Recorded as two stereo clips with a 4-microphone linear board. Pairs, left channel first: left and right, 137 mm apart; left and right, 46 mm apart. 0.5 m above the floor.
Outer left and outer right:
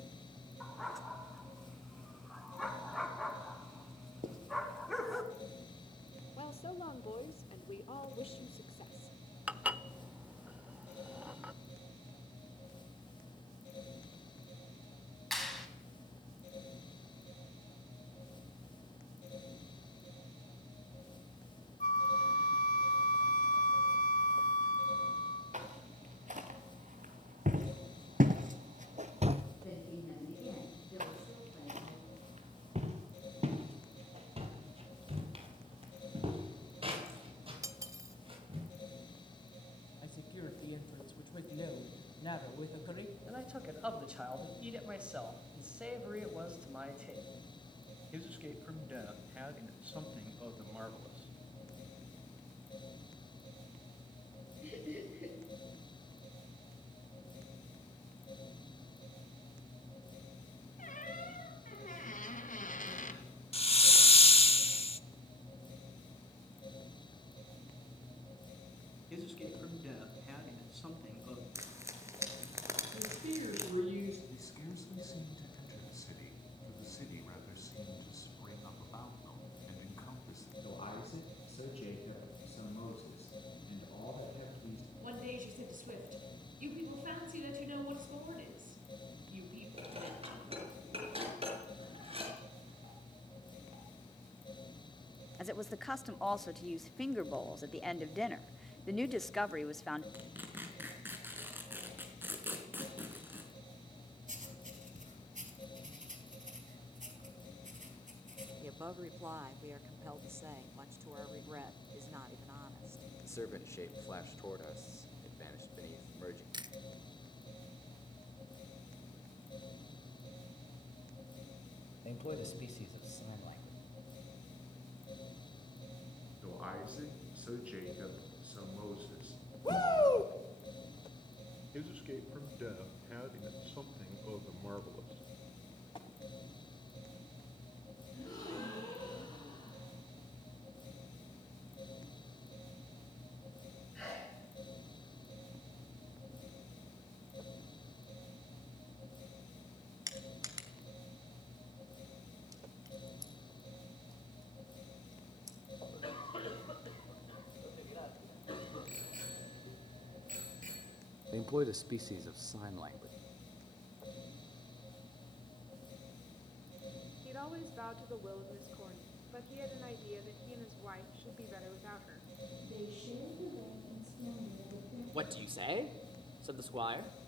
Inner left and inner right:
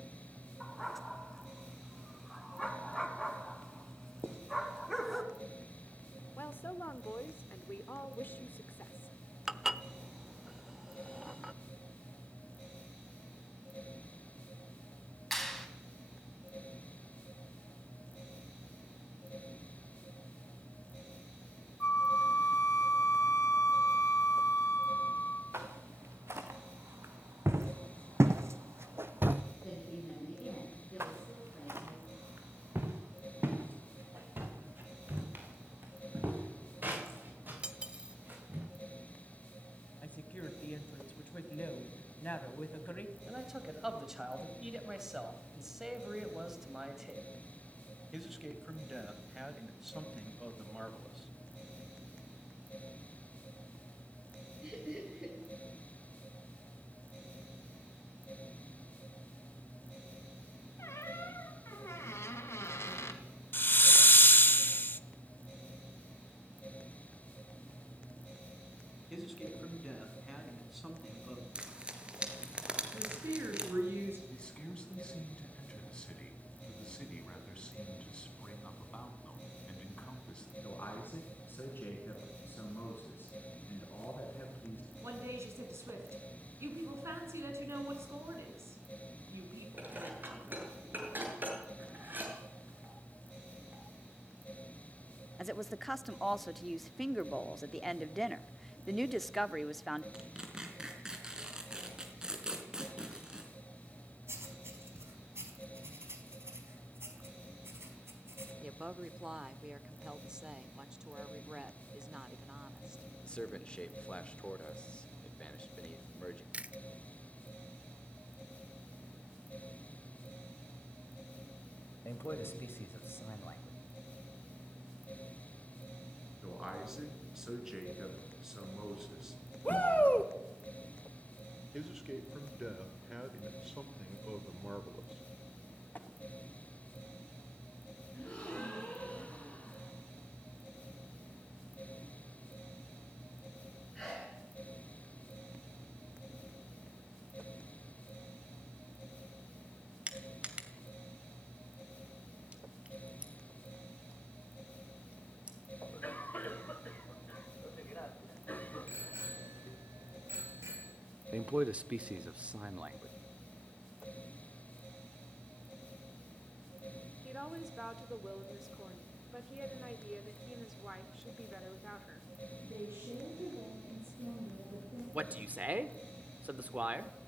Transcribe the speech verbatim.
Well, so long, boys, and we all wish you success. Narrow with a curry. And I took it of the child and eat it myself, and savory it was to my taste. His escape from death had in it something of the marvelous. His escape from death had in it something of The spears were used. They scarcely seemed to enter the city, for the city rather seemed to spring up about them and encompass them. So Isaac, so Jacob, so Moses, and all that have peace. One day she said to Swift, "You people fancy that you know what sport is? You people." As it was the custom also to use finger bowls at the end of dinner, the new discovery was found. The above reply, we are compelled to say, much to our regret, is not even honest. The serpent shape flashed toward us. It vanished beneath, merging. Employed a species of sign language. So Isaac, so Jacob, so Moses. Woo! His escape from death had in it something of the marvelous. They employed a species of sign language. He'd always bowed to the will of Miss Corny, but he had an idea that he and his wife should be better without her. They shared the bed and swung. What do you say? Said the squire.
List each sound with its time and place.
0.6 s a dog barking: centre (ahead or behind), 2.5 m
4.2 s writing: 75° right (ahead or behind), 2.5 m
6.4 s a woman speaking: 45° left (ahead or behind), 1.3 m
9.5 s dishes clattering: 10° right (ahead or behind), 0.9 m
15.3 s a clap: centre (ahead or behind), 4 m
21.8 s a flute: 70° left (ahead or behind), 0.7 m
25.5 s footsteps: 65° right (ahead or behind), 4.5 m; by 29.4 s 45° right (ahead or behind), 1.5 m
29.6 s a woman speaking: 15° left (ahead or behind), 8 m
31.0 s footsteps: 65° right (ahead or behind), 2.5 m; by 38.6 s 40° right (ahead or behind), 10.5 m
37.6 s cutlery clinking: 25° right (ahead or behind), 1.3 m
40.0 s a woman speaking: 35° left (ahead or behind), 3 m
43.3 s a man speaking: 10° right (ahead or behind), 2.5 m
48.1 s a man speaking: 10° right (ahead or behind), 3 m
54.6 s laughter: 10° right (ahead or behind), 9.5 m
60.8 s a squeak: 75° left (ahead or behind), 3 m
63.5 s a hiss: 45° left (ahead or behind), 0.8 m
69.1 s a man speaking: centre (ahead or behind), 5.5 m
71.5 s frying: 20° right (ahead or behind), 3.5 m
72.9 s a woman speaking: 55° right (ahead or behind), 8 m
74.3 s a man speaking: 25° left (ahead or behind), 4.5 m
80.6 s a man speaking: 50° left (ahead or behind), 5 m
85.0 s a woman speaking: 80° right, 6 m
89.8 s dishes clattering: 45° right (ahead or behind), 6 m
95.4 s a woman speaking: 5° left (ahead or behind), 0.8 m
100.1 s tearing paper: 15° right (ahead or behind), 4.5 m
104.3 s writing: 65° right (ahead or behind), 4.5 m
108.6 s a woman speaking: 20° right (ahead or behind), 1.0 m
113.2 s a man speaking: 20° left (ahead or behind), 1.5 m
116.5 s chewing: 35° right (ahead or behind), 0.8 m
122.0 s a man speaking: 60° left (ahead or behind), 2.5 m
126.4 s a man speaking: 10° right (ahead or behind), 6 m
129.7 s a shout: 30° left (ahead or behind), 2 m
131.7 s a man speaking: 10° right (ahead or behind), 1.8 m
135.9 s tapping: 40° left (ahead or behind), 2.5 m
138.1 s a gasp: 30° left (ahead or behind), 7 m
143.9 s a sneeze: 5° left (ahead or behind), 6.5 m
150.1 s crushing: 25° right (ahead or behind), 2.5 m
155.8 s a cough: 45° left (ahead or behind), 1.7 m
158.9 s a bicycle bell: 80° right, 7.5 m
161.3 s a man speaking: 30° right (ahead or behind), 0.9 m
167.2 s a woman speaking: 10° right (ahead or behind), 1.7 m
172.6 s a woman speaking: 55° right (ahead or behind), 10 m
175.1 s a man speaking: 40° right (ahead or behind), 1.4 m